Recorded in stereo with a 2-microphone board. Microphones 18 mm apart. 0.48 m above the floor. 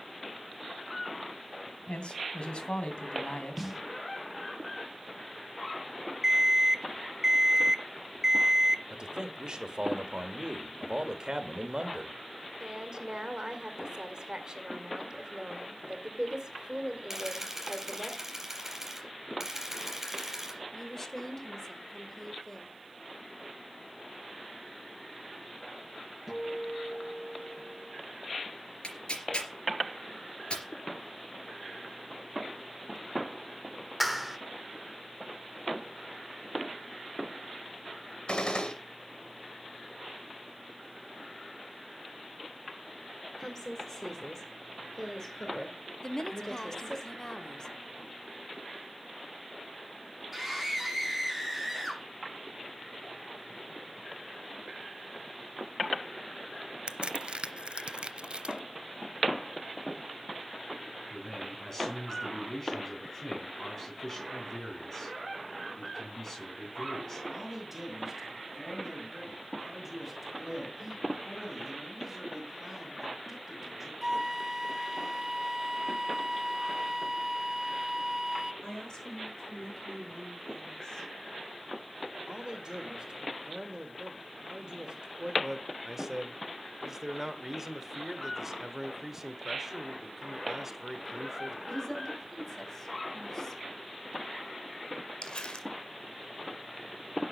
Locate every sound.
1.9 s a man speaking: 65° left (ahead or behind), 3 m
3.6 s a snare drum: 10° right (ahead or behind), 1.5 m
6.2 s an alarm clock: 25° right (ahead or behind), 0.6 m
8.9 s a man speaking: 50° right (ahead or behind), 1.6 m
12.6 s a woman speaking: 50° right (ahead or behind), 2.0 m
17.1 s a camera shutter: 20° right (ahead or behind), 4.5 m
20.7 s a woman speaking: 15° left (ahead or behind), 1.8 m
26.3 s a guitar: centre (ahead or behind), 4 m
28.8 s tearing paper: 65° left (ahead or behind), 3.5 m
34.0 s a clap: 10° right (ahead or behind), 1.0 m
38.3 s a gunshot: 60° left (ahead or behind), 2.5 m
43.4 s a woman speaking: 20° left (ahead or behind), 1.6 m
46.0 s a woman speaking: 30° left (ahead or behind), 1.0 m
50.3 s a scream: 10° right (ahead or behind), 5.5 m
56.9 s a crack: 70° right (ahead or behind), 0.7 m
61.1 s a man speaking: 20° left (ahead or behind), 3.5 m
67.3 s a man speaking: 15° right (ahead or behind), 4 m
74.0 s a flute: 20° right (ahead or behind), 1.2 m
78.6 s a woman speaking: 35° left (ahead or behind), 7 m
82.3 s a man speaking: 45° right (ahead or behind), 1.6 m
85.4 s a man speaking: 25° right (ahead or behind), 1.2 m
91.7 s a woman speaking: 25° left (ahead or behind), 3.5 m
95.2 s crumpling: 60° left (ahead or behind), 1.8 m